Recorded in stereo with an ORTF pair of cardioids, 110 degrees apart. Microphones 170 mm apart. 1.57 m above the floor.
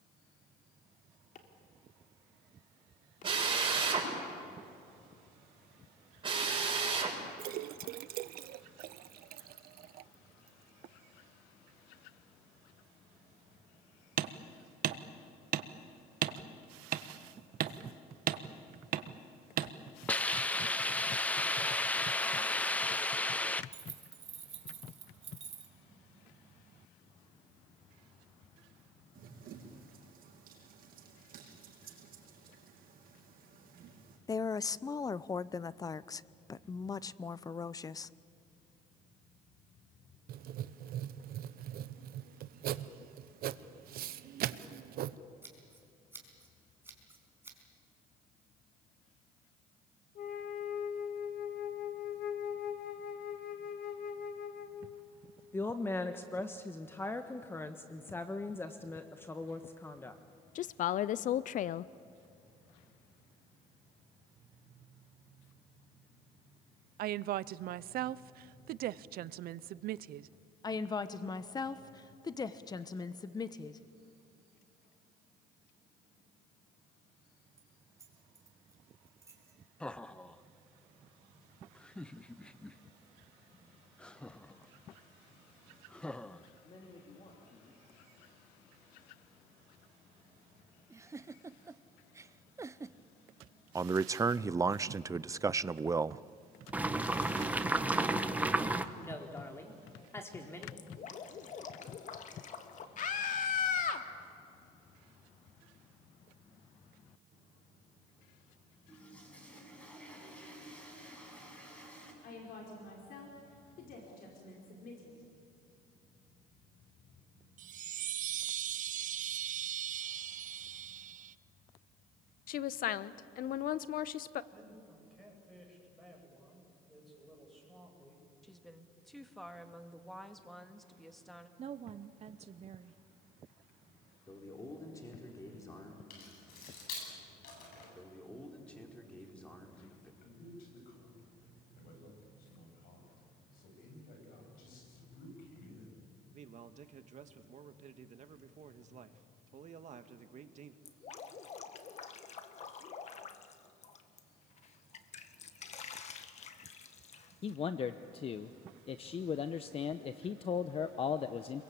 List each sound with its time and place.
1.4 s chopping: 55° left, 3.5 m
3.2 s a drill: 30° right, 7 m
7.4 s a splash: 70° right, 0.6 m
14.2 s hammering: 60° right, 1.3 m
20.1 s a hiss: 10° left, 0.7 m
23.7 s keys jangling: 45° right, 2.5 m
29.1 s running footsteps: 65° right, 5.5 m
34.3 s a woman speaking: 20° left, 0.6 m
40.3 s writing: 70° right, 1.0 m
45.4 s scissors: 15° right, 5 m
50.1 s a flute: 65° left, 1.9 m
55.5 s a woman speaking: 15° left, 1.2 m
60.5 s a woman speaking: 50° left, 0.5 m
67.0 s a woman speaking: 70° right, 0.7 m
70.6 s a woman speaking: 25° left, 1.0 m
77.6 s keys jangling: 20° right, 6 m
79.8 s laughter: 5° left, 0.7 m
86.5 s a man speaking: 35° left, 3.5 m
90.9 s a giggle: 20° right, 0.6 m
93.8 s a man speaking: 20° right, 0.6 m
96.7 s boiling: 10° right, 1.3 m
99.0 s a woman speaking: 15° left, 4 m
100.8 s dripping: 50° left, 1.9 m
103.0 s a scream: 55° left, 3 m
108.9 s a toilet flushing: 5° left, 6 m
112.2 s a woman speaking: 70° left, 5 m
117.6 s a chime: 55° right, 0.8 m
122.5 s a woman speaking: 65° left, 1.0 m
124.5 s a man speaking: straight ahead, 9.5 m
128.4 s a woman speaking: straight ahead, 2 m
131.6 s a woman speaking: 40° right, 0.9 m
134.3 s a man speaking: 20° left, 4 m
136.1 s keys jangling: 70° left, 9.5 m
137.9 s a man speaking: 5° left, 4.5 m
140.2 s a man speaking: 65° left, 9 m
146.3 s a man speaking: 50° right, 1.6 m
150.8 s dripping: 45° left, 1.7 m
157.4 s a man speaking: 40° left, 0.9 m